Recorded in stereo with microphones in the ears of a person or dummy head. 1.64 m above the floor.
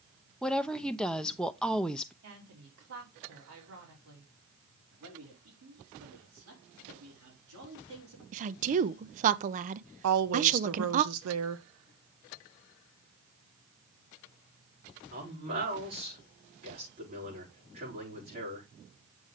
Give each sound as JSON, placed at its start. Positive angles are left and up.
{"t": 0.4, "sound": "a woman speaking", "side_deg": 0, "distance_m": 0.7}
{"t": 2.2, "sound": "a woman speaking", "side_deg": -85, "distance_m": 3.5}
{"t": 4.9, "sound": "a man speaking", "side_deg": -90, "distance_m": 6.0}
{"t": 8.3, "sound": "a woman speaking", "side_deg": -40, "distance_m": 0.6}
{"t": 10.0, "sound": "a woman speaking", "side_deg": -85, "distance_m": 0.9}
{"t": 15.1, "sound": "a man speaking", "side_deg": -45, "distance_m": 6.5}